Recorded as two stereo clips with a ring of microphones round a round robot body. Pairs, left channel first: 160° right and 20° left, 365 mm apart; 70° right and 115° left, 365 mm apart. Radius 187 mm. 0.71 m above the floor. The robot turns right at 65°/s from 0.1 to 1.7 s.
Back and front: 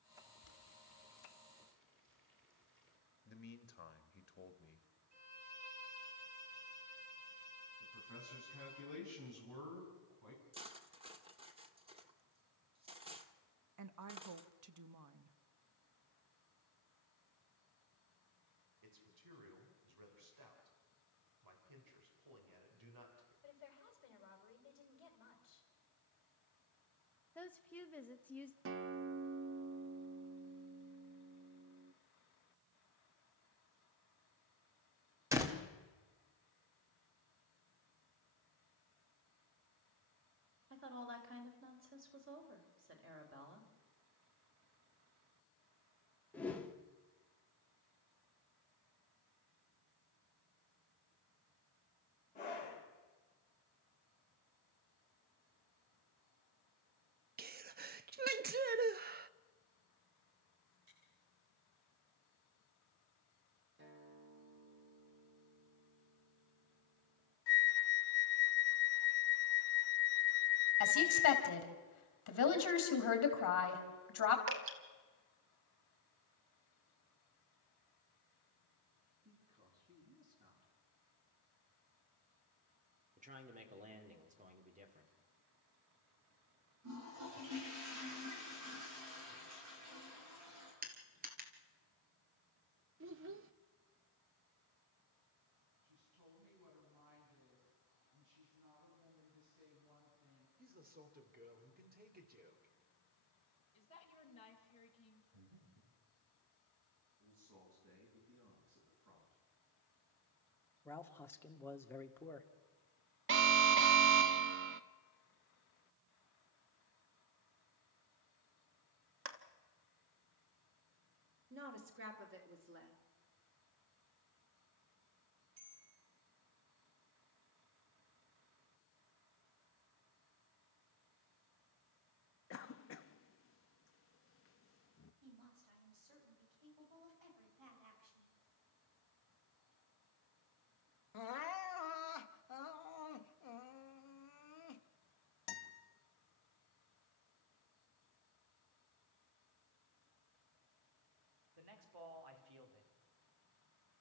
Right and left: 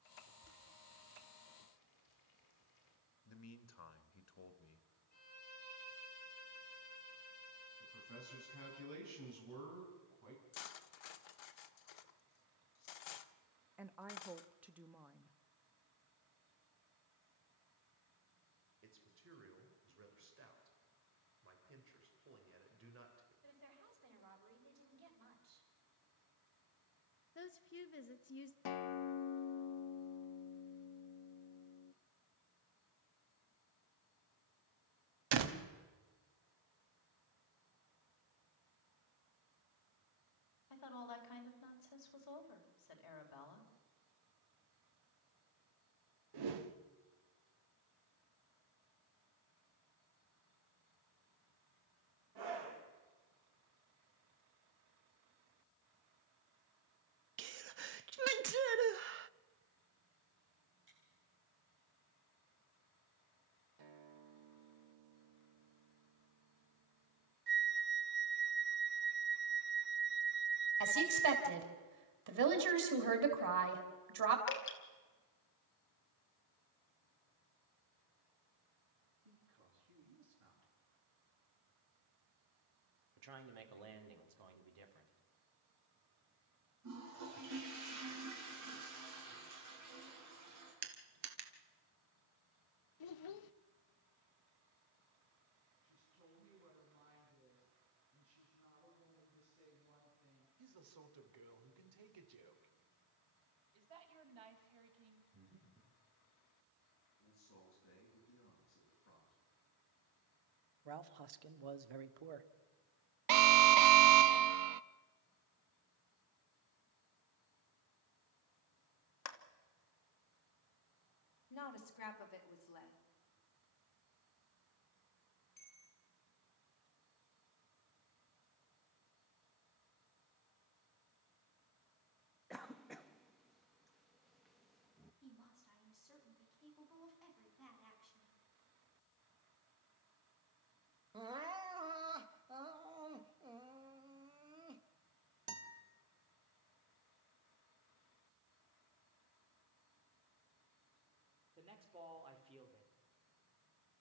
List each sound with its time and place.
0.4 s boiling: 120° right, 3.5 m; by 3.0 s 35° right, 3.5 m
3.2 s a man speaking: 105° right, 1.4 m
5.1 s a violin: straight ahead, 6.5 m
7.8 s a man speaking: 65° left, 6 m
10.5 s cutlery clinking: 55° right, 1.0 m
13.8 s a woman speaking: 30° left, 0.9 m
18.8 s a man speaking: 55° left, 3.5 m
23.4 s a woman speaking: 145° left, 5 m
27.4 s a woman speaking: 75° right, 0.8 m
28.6 s a guitar: 35° right, 0.5 m
35.3 s a door slam: 105° left, 1.7 m
40.7 s a woman speaking: 35° right, 3 m
46.3 s a whoosh: 115° left, 1.4 m
52.4 s a scream: 135° left, 3.5 m
57.4 s a sneeze: 75° left, 0.5 m
60.9 s chewing: 50° left, 10 m
63.8 s a guitar: 85° left, 2.5 m
67.5 s a flute: 175° left, 0.7 m
70.8 s a woman speaking: 150° left, 4.5 m
74.5 s dripping: 10° right, 1.9 m
79.2 s a man speaking: 90° left, 7.5 m
83.2 s a man speaking: 90° left, 3 m
86.8 s a toilet flushing: 70° left, 6.5 m
90.8 s crushing: 90° left, 2.5 m
93.0 s a child speaking: 35° right, 0.6 m
95.8 s a woman speaking: 60° left, 7.5 m
100.6 s a man speaking: 90° left, 3.5 m
103.7 s a woman speaking: 130° left, 4.5 m
105.3 s breathing: 40° left, 8 m
107.2 s a man speaking: 10° right, 8.5 m
110.8 s a man speaking: 120° left, 1.6 m
113.3 s an alarm: 80° left, 0.7 m
119.2 s a clap: 25° right, 1.3 m
121.5 s a woman speaking: 35° right, 2.5 m
125.6 s a bell: straight ahead, 5.5 m
132.5 s a cough: 155° right, 1.0 m
135.2 s a woman speaking: 25° left, 5.5 m
141.1 s crying: 170° right, 1.0 m
145.5 s a guitar: straight behind, 1.7 m
151.6 s a man speaking: 40° left, 3 m